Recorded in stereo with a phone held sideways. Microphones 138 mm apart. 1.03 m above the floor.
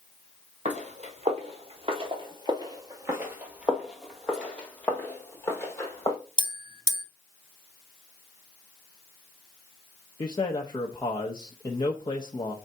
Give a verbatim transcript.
He said after a pause, in no place long.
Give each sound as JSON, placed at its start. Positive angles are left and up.
{"t": 0.7, "sound": "footsteps", "side_deg": -60, "distance_m": 2.0}
{"t": 6.4, "sound": "a bell", "side_deg": 35, "distance_m": 2.0}
{"t": 10.2, "sound": "a man speaking", "side_deg": 30, "distance_m": 0.8}